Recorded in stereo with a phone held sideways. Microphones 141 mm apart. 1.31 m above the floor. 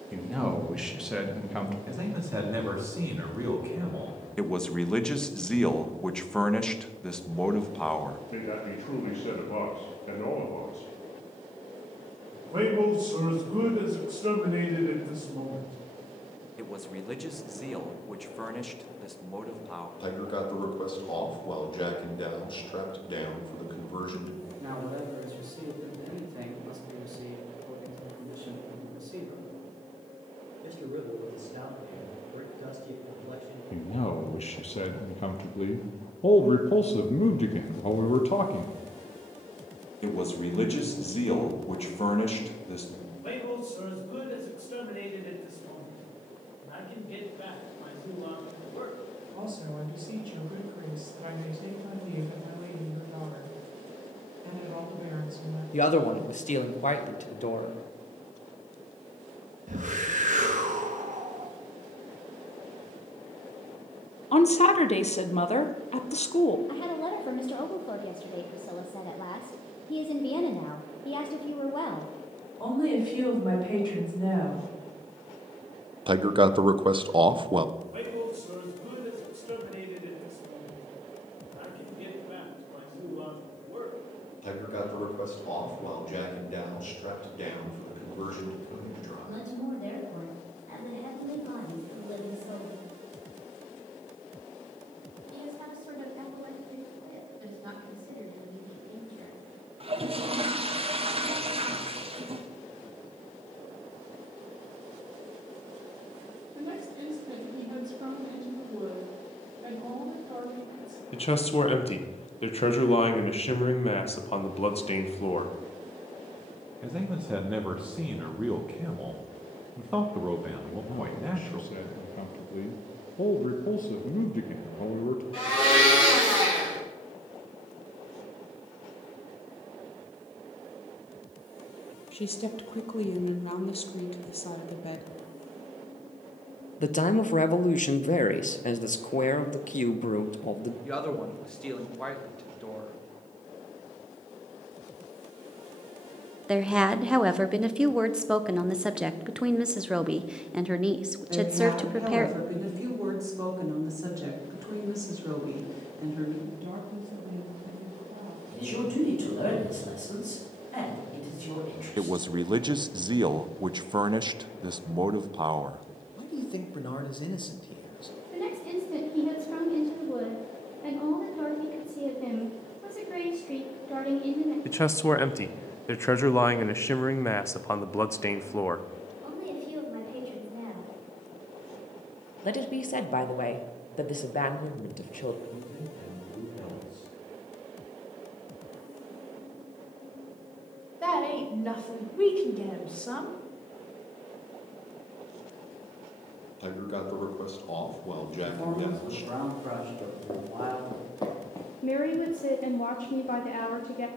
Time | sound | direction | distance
0.1 | a man speaking | 5° right (ahead or behind) | 1.4 m
1.9 | a man speaking | 20° right (ahead or behind) | 3 m
4.4 | a man speaking | 5° left (ahead or behind) | 1.0 m
8.3 | a man speaking | 55° left (ahead or behind) | 1.3 m
12.3 | a man speaking | 35° right (ahead or behind) | 2.5 m
16.6 | a man speaking | centre (ahead or behind) | 1.2 m
20.0 | a man speaking | 35° left (ahead or behind) | 2.0 m
24.6 | a man speaking | 30° right (ahead or behind) | 3 m
30.6 | a man speaking | 65° right (ahead or behind) | 4 m
33.7 | a man speaking | 50° left (ahead or behind) | 0.8 m
40.0 | a man speaking | 50° left (ahead or behind) | 1.9 m
43.1 | a man speaking | 55° left (ahead or behind) | 6.5 m
49.3 | a woman speaking | 40° right (ahead or behind) | 4 m
55.7 | a man speaking | 65° left (ahead or behind) | 1.0 m
59.7 | a whoosh | 70° right (ahead or behind) | 1.2 m
64.3 | a woman speaking | 55° left (ahead or behind) | 0.8 m
66.7 | a woman speaking | 35° left (ahead or behind) | 0.8 m
72.6 | a woman speaking | 35° left (ahead or behind) | 4.5 m
76.1 | a man speaking | 40° right (ahead or behind) | 0.6 m
77.8 | a man speaking | 50° right (ahead or behind) | 4.5 m
84.4 | a man speaking | 65° left (ahead or behind) | 3.5 m
89.2 | a woman speaking | 65° left (ahead or behind) | 6.5 m
95.3 | a woman speaking | 35° right (ahead or behind) | 5 m
99.8 | a toilet flushing | 45° right (ahead or behind) | 1.0 m
106.5 | a woman speaking | 30° right (ahead or behind) | 2.5 m
111.1 | a man speaking | 50° left (ahead or behind) | 1.1 m
116.8 | a man speaking | 10° right (ahead or behind) | 0.8 m
120.7 | a man speaking | 75° left (ahead or behind) | 0.8 m
125.3 | a blender | 40° left (ahead or behind) | 5 m
132.1 | a woman speaking | 45° left (ahead or behind) | 1.0 m
136.8 | a man speaking | 70° left (ahead or behind) | 0.6 m
140.8 | a man speaking | 5° left (ahead or behind) | 1.4 m
146.5 | a woman speaking | 5° right (ahead or behind) | 0.7 m
151.3 | a woman speaking | 25° right (ahead or behind) | 3.5 m
156.4 | a woman speaking | 70° right (ahead or behind) | 1.9 m
158.5 | a man speaking | 65° left (ahead or behind) | 6 m
162.0 | a man speaking | 35° right (ahead or behind) | 0.5 m
166.2 | a man speaking | 35° left (ahead or behind) | 1.1 m
168.3 | a woman speaking | 10° left (ahead or behind) | 1.6 m
174.7 | a man speaking | 20° left (ahead or behind) | 0.5 m
179.2 | a woman speaking | 30° right (ahead or behind) | 5 m
182.4 | a woman speaking | 75° left (ahead or behind) | 0.8 m
185.4 | a man speaking | 35° left (ahead or behind) | 4 m
191.0 | a woman speaking | 10° left (ahead or behind) | 2.0 m
196.6 | a man speaking | 50° left (ahead or behind) | 1.2 m
198.3 | a man speaking | 35° right (ahead or behind) | 3 m
200.0 | footsteps | 40° left (ahead or behind) | 3 m
201.8 | a woman speaking | 75° left (ahead or behind) | 0.8 m